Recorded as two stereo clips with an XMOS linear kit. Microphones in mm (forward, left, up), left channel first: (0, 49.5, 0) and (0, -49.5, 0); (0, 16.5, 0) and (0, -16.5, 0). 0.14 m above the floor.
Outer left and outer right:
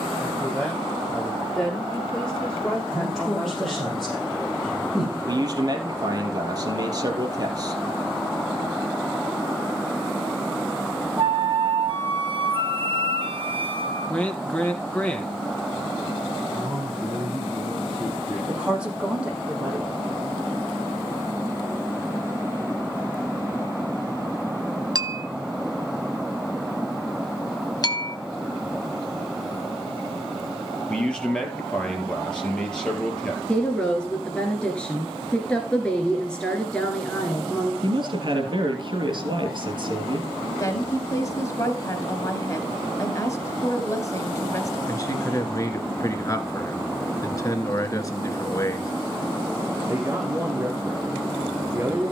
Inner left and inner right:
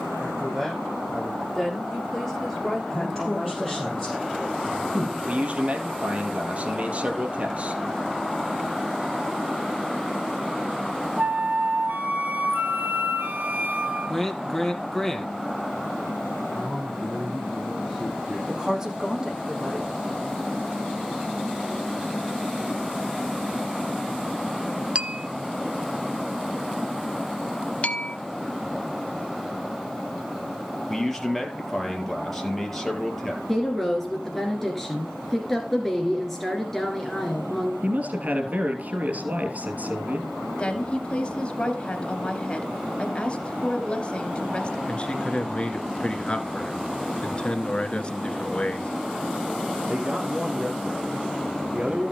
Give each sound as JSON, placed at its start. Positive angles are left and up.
{"t": 0.2, "sound": "a man speaking", "side_deg": 15, "distance_m": 7.0}
{"t": 1.6, "sound": "a woman speaking", "side_deg": 5, "distance_m": 7.0}
{"t": 2.9, "sound": "a woman speaking", "side_deg": 0, "distance_m": 5.5}
{"t": 5.3, "sound": "a man speaking", "side_deg": -40, "distance_m": 3.0}
{"t": 11.2, "sound": "a flute", "side_deg": -60, "distance_m": 1.7}
{"t": 14.1, "sound": "a man speaking", "side_deg": 15, "distance_m": 1.1}
{"t": 16.5, "sound": "a man speaking", "side_deg": -5, "distance_m": 4.0}
{"t": 18.5, "sound": "a woman speaking", "side_deg": -10, "distance_m": 5.5}
{"t": 24.9, "sound": "a bell", "side_deg": -40, "distance_m": 0.5}
{"t": 27.8, "sound": "a bell", "side_deg": 40, "distance_m": 0.6}
{"t": 30.9, "sound": "a man speaking", "side_deg": 10, "distance_m": 4.0}
{"t": 33.5, "sound": "a woman speaking", "side_deg": 10, "distance_m": 1.8}
{"t": 37.8, "sound": "a man speaking", "side_deg": -50, "distance_m": 3.0}
{"t": 40.6, "sound": "a woman speaking", "side_deg": 35, "distance_m": 2.5}
{"t": 44.9, "sound": "a man speaking", "side_deg": 35, "distance_m": 1.5}
{"t": 49.9, "sound": "a man speaking", "side_deg": -30, "distance_m": 1.7}